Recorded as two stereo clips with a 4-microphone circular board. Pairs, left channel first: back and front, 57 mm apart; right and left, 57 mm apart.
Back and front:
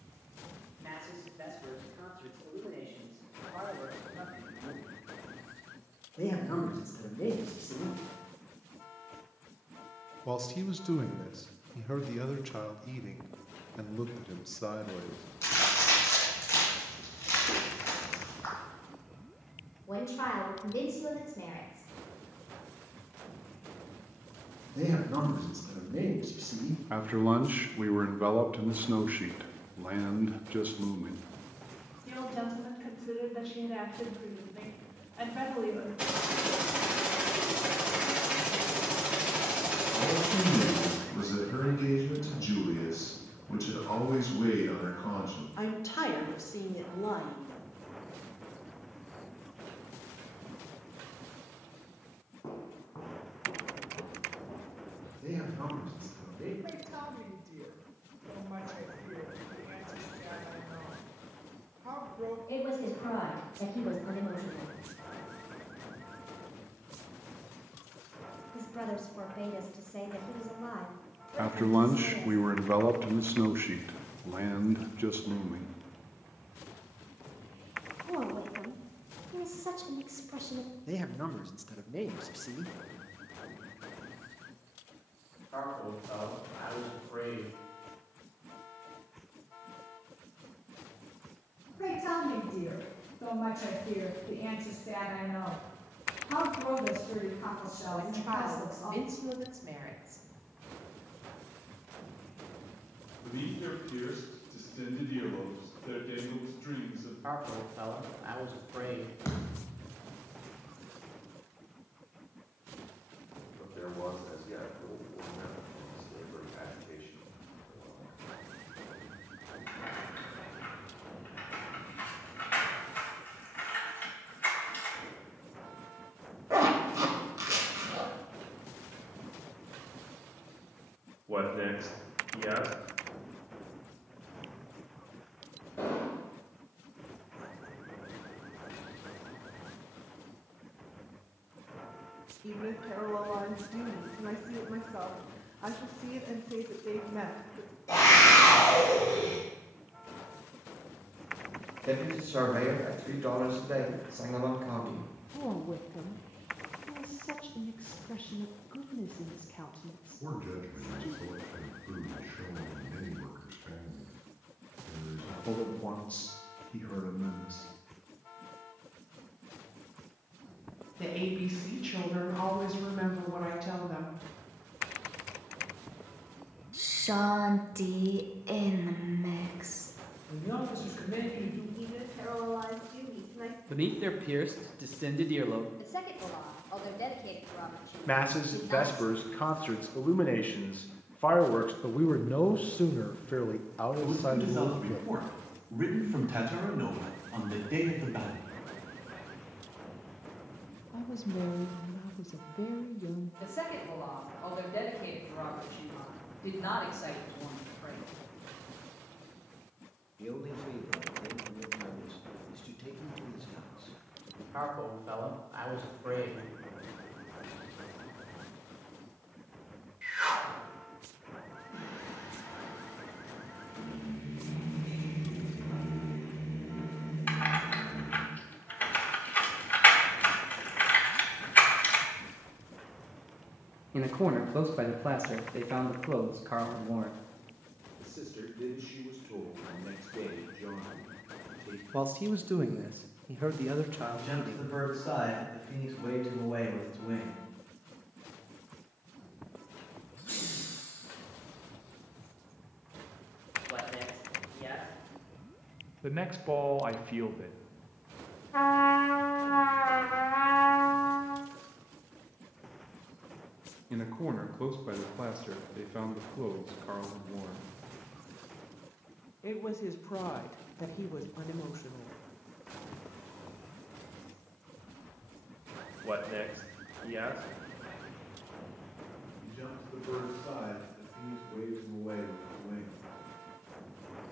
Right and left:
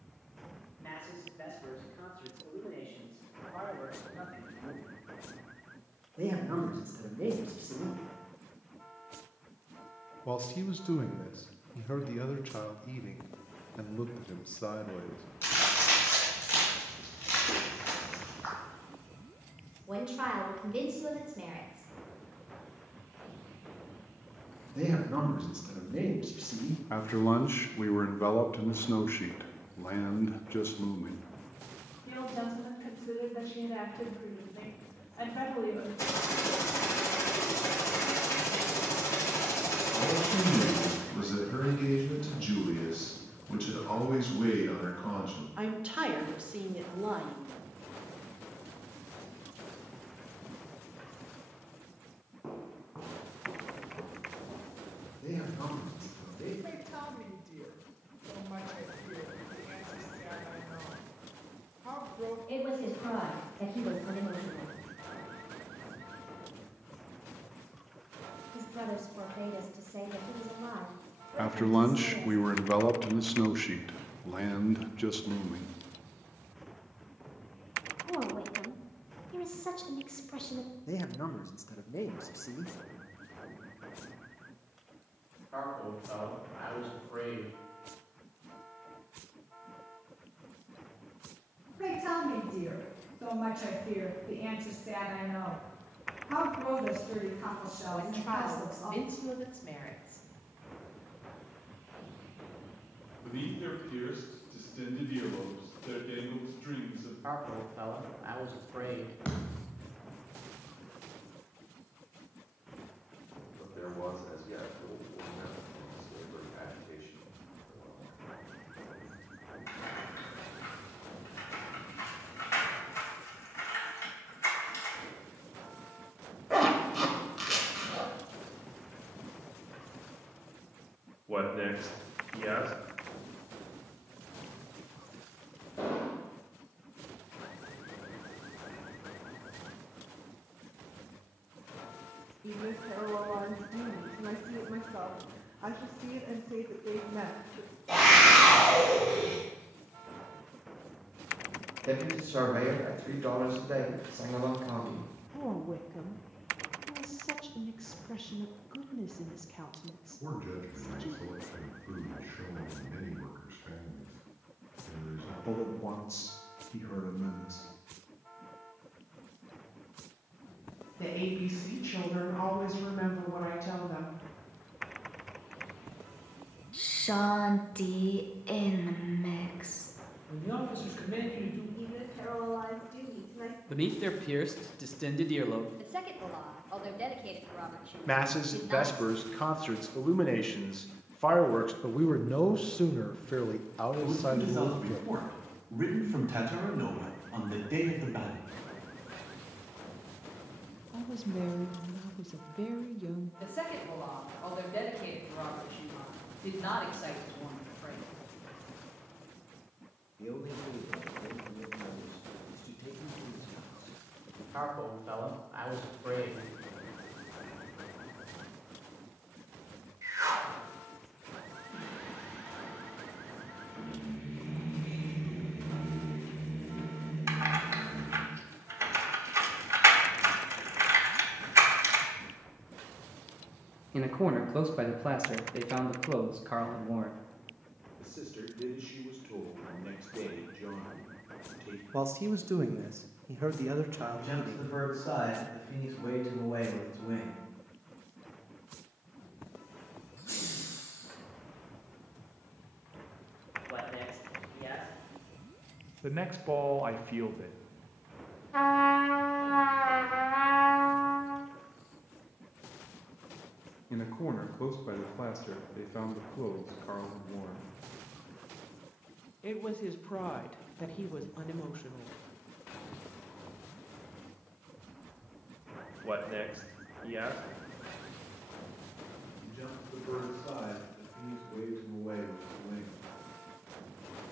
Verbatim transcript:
Masses, vespers, concerts, illuminations, fireworks, nothing more. They have numbers instead of names, you see. Whilst he was doing this, he heard the other child eating and looked at him sideways. One trial will convince you of its merits. They have numbers instead of names, you see. After lunch, we were enveloped in the snow sheet, land just looming. The old gentleman considered that she had acted prudently, and readily owed it. All she knew was that her engagement to Julius, which had always weighed on her conscience. I'm tired of seeing it lying. They have numbers instead of names. They tell me, dear, so much I fear, the answer's that I know. How broke... It was his pride that he was unemotional. His brothers forbade us to say that he was alive. After lunch, we were enveloped in the snow sheet, land just looming. Poor Wickham. There is such an expression of... They have numbers instead of names, you see. Hark, old fellow, I was afraid. Pray tell me, dear, though much I fear, the answer's sad I know. How grow the sturdy cockle shells and trial will convince you of its merits. Beneath their pierced, distended earlobes, there dangled strings of... Hark, old fellow, I was afraid. But there was, as yet, little ornamental from the slavery agitation What next? He asked. Even if parallel lines do meet, and I see it myself, I shall see it and say that they've met. Deputy surveyor at three dollars a day, Sangamon County. Poor Wickham. There is such an expression of goodness in his countenance. Poor judgment in the selection of food shown in many workers' families. There is all at once he heard a menace. The A B C children always remember what I tell them. Shanti in the mix. When the officers command you to do... Even if parallel lines do meet tonight... Beneath their pierced, distended earlobe... The second belong, although dedicated to Robert Schumann. Masses, vespers, concerts, illuminations, fireworks, but we were no sooner fairly out of sight of the report, written from Tataranova on the day of the battle. I was married when I was a very young... The second belong, although dedicated to Robert Schumann, did not excite his warmth of praise. The only favor I claim from your highness is to take me to his house. To be... Hark, old fellow, I was afraid. In a corner close by the plaster, they found the clothes Carl had worn. The sister did as she was told, and next day John, taking... Whilst he was doing this, he heard the other child eating. Jumped to the bird's side, the phoenix waved him away with its wing. What next? He asked. The next ball I fielded. In a corner close by the plaster, they found the clothes Carl had worn. It was his pride that he was unemotional. What next? He asked. He jumped to the bird's side, the phoenix waved him away with its wing.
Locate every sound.
0.8 s a man speaking: 40° right, 3.5 m; by 5.0 s 5° left, 1.9 m
6.2 s a man speaking: 140° left, 1.0 m
10.2 s a man speaking: 105° right, 0.6 m
15.4 s a crack: 140° right, 4 m
19.9 s a woman speaking: 165° left, 1.4 m
24.8 s a man speaking: 15° left, 1.6 m
26.9 s a man speaking: 60° right, 0.6 m
32.0 s a woman speaking: 90° right, 3 m
36.0 s typing on a keyboard: 70° right, 2 m
39.9 s a man speaking: 160° right, 4.5 m
45.6 s a woman speaking: 160° left, 1.2 m
52.4 s footsteps: 175° left, 3 m; by 55.1 s 170° right, 4.5 m
55.2 s a man speaking: 60° right, 3 m
56.6 s a woman speaking: 10° left, 1.5 m
62.5 s a woman speaking: 150° right, 3.5 m
68.5 s a woman speaking: 110° left, 1.1 m
71.4 s a man speaking: straight ahead, 0.6 m
78.1 s a woman speaking: 15° right, 1.2 m
80.9 s a man speaking: 90° right, 0.5 m
85.5 s a man speaking: 150° right, 5 m
91.8 s a woman speaking: 170° left, 2 m
97.9 s a woman speaking: 30° right, 1.3 m
103.2 s a man speaking: 145° right, 4 m
107.2 s a man speaking: 45° left, 1.2 m
109.2 s a thud: 155° right, 1.8 m
113.6 s a man speaking: 120° right, 2.5 m
119.7 s keys jangling: 125° right, 1.7 m
126.5 s a zipper: 5° right, 1.4 m
131.3 s a man speaking: 5° left, 1.7 m
135.8 s an explosion: 130° right, 4.5 m
142.4 s a woman speaking: 60° left, 0.7 m
147.9 s a scream: 175° right, 2.0 m
151.9 s a man speaking: 50° left, 1.4 m
155.3 s a woman speaking: 160° right, 0.5 m
160.2 s a man speaking: 40° left, 2.5 m
165.4 s a man speaking: 120° right, 1.0 m
171.0 s a woman speaking: 80° right, 1.6 m
176.7 s a woman speaking: 30° right, 0.9 m
180.3 s a man speaking: 145° right, 2 m
181.8 s a woman speaking: 55° right, 2.5 m
183.7 s a man speaking: 25° right, 0.7 m
185.8 s a woman speaking: 155° left, 1.1 m
188.1 s a man speaking: 160° right, 0.7 m
191.8 s a man speaking: 150° right, 0.5 m
194.0 s a man speaking: 40° left, 2.0 m
200.9 s a woman speaking: 175° left, 0.5 m
203.4 s a woman speaking: 145° right, 1.9 m
210.2 s a man speaking: 105° right, 1.3 m
214.5 s a man speaking: 30° left, 2 m
220.0 s a whoosh: 70° left, 1.0 m
221.7 s singing: 150° right, 4 m
227.3 s keys jangling: 120° left, 0.8 m
233.9 s a man speaking: 30° left, 0.6 m
238.0 s a man speaking: 25° left, 2.0 m
241.9 s a man speaking: 55° left, 0.6 m
244.1 s a man speaking: 95° right, 3.5 m
250.2 s laughter: 125° right, 1.5 m
253.7 s a man speaking: 125° right, 1.9 m
256.0 s a man speaking: 55° left, 0.6 m
258.5 s a trumpet: 160° right, 0.8 m
263.9 s a man speaking: 70° right, 0.6 m
269.4 s a woman speaking: 155° right, 0.6 m
276.0 s a man speaking: 35° left, 0.7 m
279.4 s a man speaking: 120° right, 3.5 m